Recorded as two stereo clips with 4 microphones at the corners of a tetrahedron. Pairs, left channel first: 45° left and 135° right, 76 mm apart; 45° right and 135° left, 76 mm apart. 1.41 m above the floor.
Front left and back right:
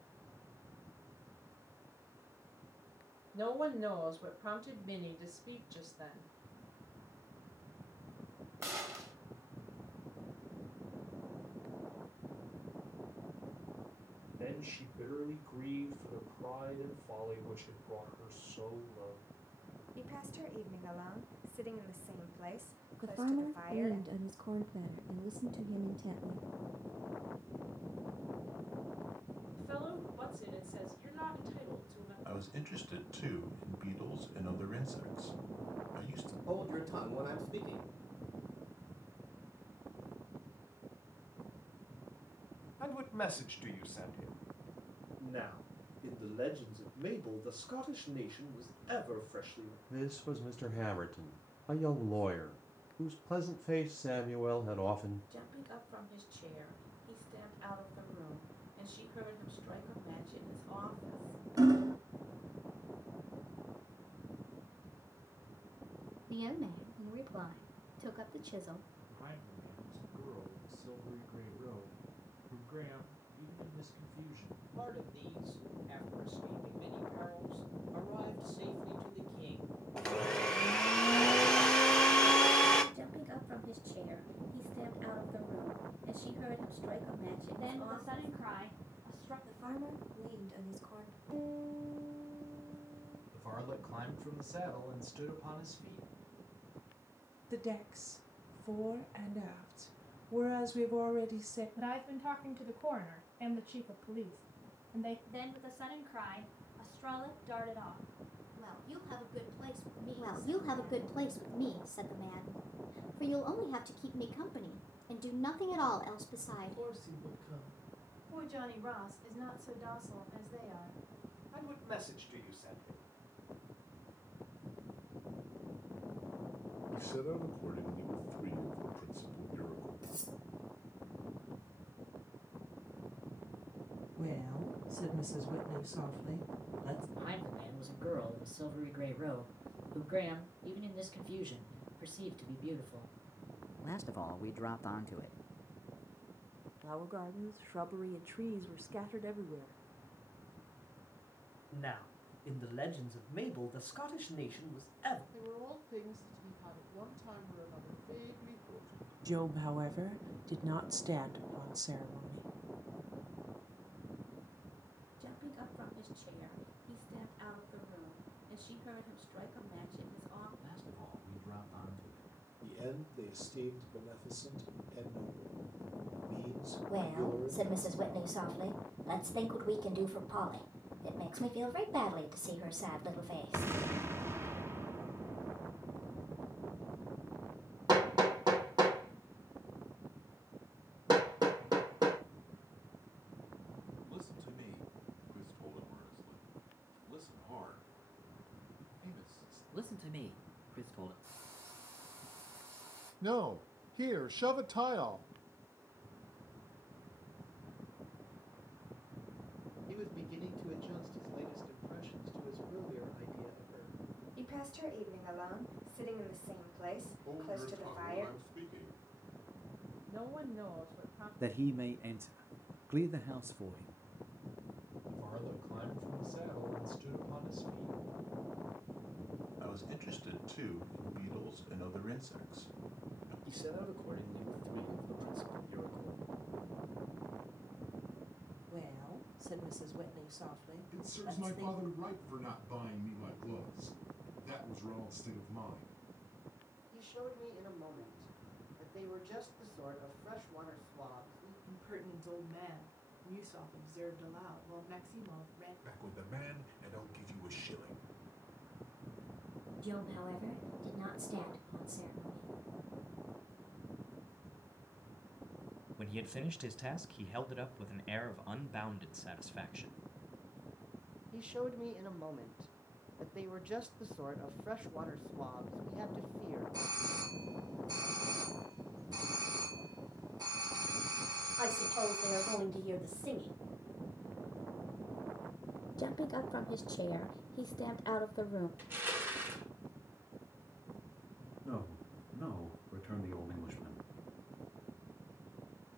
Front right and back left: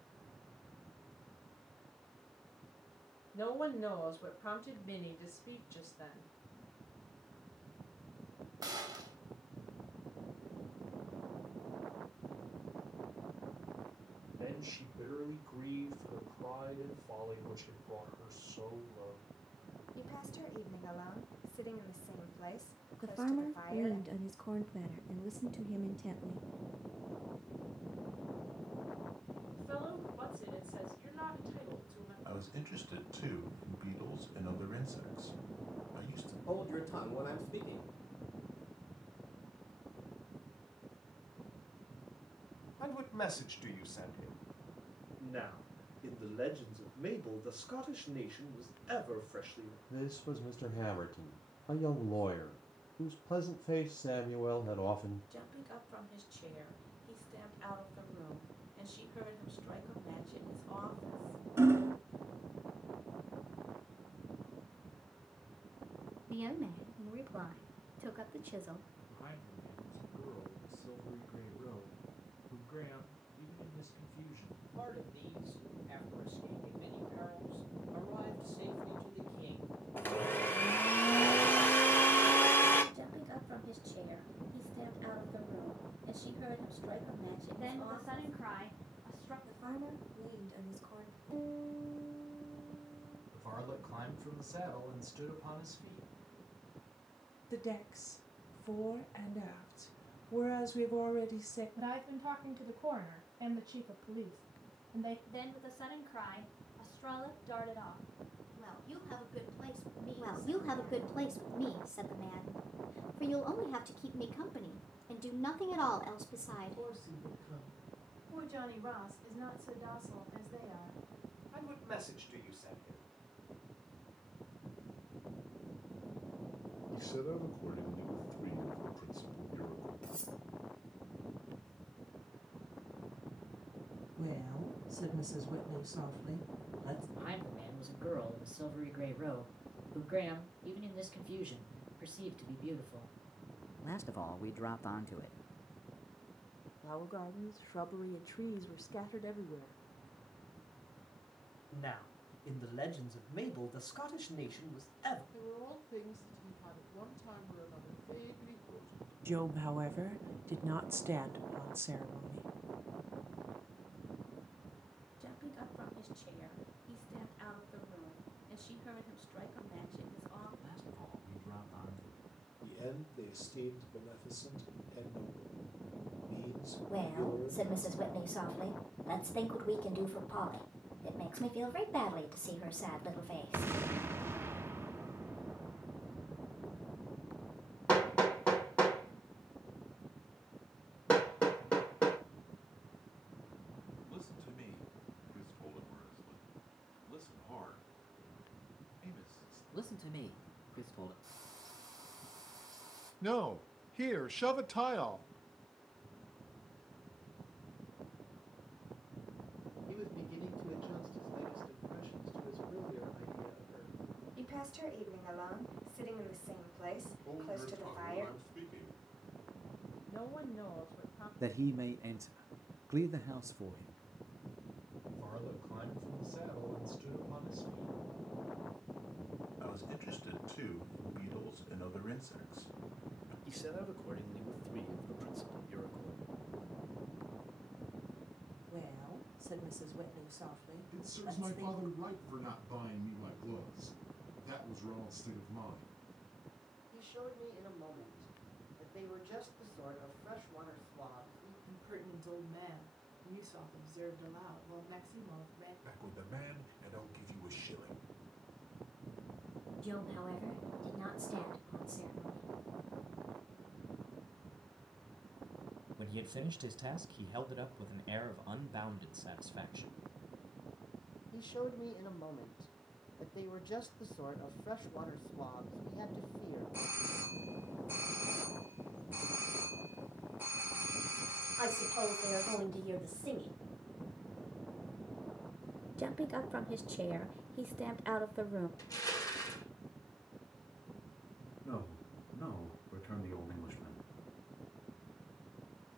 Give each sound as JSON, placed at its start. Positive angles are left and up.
{"t": 3.3, "sound": "a woman speaking", "azimuth_deg": -100, "distance_m": 2.5}
{"t": 8.6, "sound": "a gunshot", "azimuth_deg": 170, "distance_m": 1.8}
{"t": 14.4, "sound": "a man speaking", "azimuth_deg": 170, "distance_m": 5.5}
{"t": 20.0, "sound": "a woman speaking", "azimuth_deg": -75, "distance_m": 1.4}
{"t": 23.0, "sound": "a woman speaking", "azimuth_deg": -135, "distance_m": 0.5}
{"t": 29.6, "sound": "a woman speaking", "azimuth_deg": -150, "distance_m": 5.5}
{"t": 32.2, "sound": "a man speaking", "azimuth_deg": 180, "distance_m": 2.5}
{"t": 36.5, "sound": "a man speaking", "azimuth_deg": -95, "distance_m": 3.0}
{"t": 42.8, "sound": "a man speaking", "azimuth_deg": -20, "distance_m": 1.8}
{"t": 45.2, "sound": "a man speaking", "azimuth_deg": -145, "distance_m": 2.5}
{"t": 49.9, "sound": "a man speaking", "azimuth_deg": -45, "distance_m": 0.9}
{"t": 55.3, "sound": "a woman speaking", "azimuth_deg": -135, "distance_m": 4.0}
{"t": 61.6, "sound": "hammering", "azimuth_deg": -170, "distance_m": 0.7}
{"t": 66.3, "sound": "a woman speaking", "azimuth_deg": -160, "distance_m": 1.3}
{"t": 69.1, "sound": "a man speaking", "azimuth_deg": -90, "distance_m": 1.5}
{"t": 74.8, "sound": "a man speaking", "azimuth_deg": -160, "distance_m": 4.5}
{"t": 80.0, "sound": "a blender", "azimuth_deg": -20, "distance_m": 1.1}
{"t": 82.9, "sound": "a woman speaking", "azimuth_deg": 170, "distance_m": 4.5}
{"t": 87.5, "sound": "a woman speaking", "azimuth_deg": -145, "distance_m": 2.0}
{"t": 89.5, "sound": "a woman speaking", "azimuth_deg": 180, "distance_m": 2.5}
{"t": 91.3, "sound": "a piano", "azimuth_deg": -170, "distance_m": 3.0}
{"t": 93.3, "sound": "a man speaking", "azimuth_deg": 180, "distance_m": 5.5}
{"t": 97.5, "sound": "a woman speaking", "azimuth_deg": -85, "distance_m": 1.9}
{"t": 101.8, "sound": "a woman speaking", "azimuth_deg": 165, "distance_m": 1.5}
{"t": 105.3, "sound": "a woman speaking", "azimuth_deg": -75, "distance_m": 3.0}
{"t": 108.6, "sound": "a woman speaking", "azimuth_deg": -120, "distance_m": 3.0}
{"t": 110.2, "sound": "a woman speaking", "azimuth_deg": 5, "distance_m": 0.9}
{"t": 116.5, "sound": "a woman speaking", "azimuth_deg": -170, "distance_m": 3.0}
{"t": 118.3, "sound": "a woman speaking", "azimuth_deg": -175, "distance_m": 4.0}
{"t": 121.5, "sound": "a man speaking", "azimuth_deg": -140, "distance_m": 4.5}
{"t": 126.9, "sound": "a man speaking", "azimuth_deg": -10, "distance_m": 1.5}
{"t": 130.0, "sound": "cutlery clinking", "azimuth_deg": -120, "distance_m": 2.0}
{"t": 134.2, "sound": "a woman speaking", "azimuth_deg": 175, "distance_m": 4.0}
{"t": 137.2, "sound": "a man speaking", "azimuth_deg": -150, "distance_m": 3.0}
{"t": 143.8, "sound": "a man speaking", "azimuth_deg": 0, "distance_m": 0.5}
{"t": 146.8, "sound": "a woman speaking", "azimuth_deg": -80, "distance_m": 0.9}
{"t": 151.7, "sound": "a man speaking", "azimuth_deg": -20, "distance_m": 1.8}
{"t": 155.3, "sound": "a woman speaking", "azimuth_deg": -90, "distance_m": 2.0}
{"t": 159.2, "sound": "a woman speaking", "azimuth_deg": -165, "distance_m": 0.8}
{"t": 165.2, "sound": "a woman speaking", "azimuth_deg": -125, "distance_m": 2.5}
{"t": 170.6, "sound": "a man speaking", "azimuth_deg": -140, "distance_m": 5.0}
{"t": 172.6, "sound": "a man speaking", "azimuth_deg": -90, "distance_m": 3.0}
{"t": 176.9, "sound": "a woman speaking", "azimuth_deg": -115, "distance_m": 3.5}
{"t": 183.5, "sound": "an explosion", "azimuth_deg": 180, "distance_m": 0.7}
{"t": 187.9, "sound": "hammering", "azimuth_deg": -120, "distance_m": 3.0}
{"t": 194.1, "sound": "a man speaking", "azimuth_deg": -120, "distance_m": 2.0}
{"t": 199.7, "sound": "a man speaking", "azimuth_deg": -70, "distance_m": 1.9}
{"t": 201.2, "sound": "frying", "azimuth_deg": 170, "distance_m": 6.0}
{"t": 203.2, "sound": "a man speaking", "azimuth_deg": -130, "distance_m": 0.7}
{"t": 209.9, "sound": "a man speaking", "azimuth_deg": -150, "distance_m": 6.0}
{"t": 214.4, "sound": "a woman speaking", "azimuth_deg": -150, "distance_m": 5.0}
{"t": 217.2, "sound": "a man speaking", "azimuth_deg": -145, "distance_m": 4.5}
{"t": 220.1, "sound": "a woman speaking", "azimuth_deg": -90, "distance_m": 0.8}
{"t": 221.4, "sound": "a man speaking", "azimuth_deg": 175, "distance_m": 0.5}
{"t": 225.1, "sound": "a man speaking", "azimuth_deg": -150, "distance_m": 5.5}
{"t": 229.6, "sound": "a man speaking", "azimuth_deg": -95, "distance_m": 2.0}
{"t": 233.4, "sound": "a man speaking", "azimuth_deg": -135, "distance_m": 1.4}
{"t": 238.7, "sound": "a woman speaking", "azimuth_deg": -170, "distance_m": 2.0}
{"t": 240.9, "sound": "a man speaking", "azimuth_deg": 175, "distance_m": 5.0}
{"t": 246.9, "sound": "a man speaking", "azimuth_deg": -160, "distance_m": 6.0}
{"t": 251.6, "sound": "a woman speaking", "azimuth_deg": 170, "distance_m": 3.5}
{"t": 255.8, "sound": "a man speaking", "azimuth_deg": 180, "distance_m": 2.0}
{"t": 259.8, "sound": "a woman speaking", "azimuth_deg": -130, "distance_m": 3.5}
{"t": 266.0, "sound": "a man speaking", "azimuth_deg": 145, "distance_m": 1.0}
{"t": 271.3, "sound": "a man speaking", "azimuth_deg": -60, "distance_m": 1.0}
{"t": 276.7, "sound": "a doorbell", "azimuth_deg": -165, "distance_m": 1.5}
{"t": 281.6, "sound": "a woman speaking", "azimuth_deg": -170, "distance_m": 5.5}
{"t": 286.0, "sound": "a woman speaking", "azimuth_deg": 50, "distance_m": 0.6}
{"t": 288.8, "sound": "crushing", "azimuth_deg": -75, "distance_m": 1.6}
{"t": 291.6, "sound": "a man speaking", "azimuth_deg": -95, "distance_m": 3.0}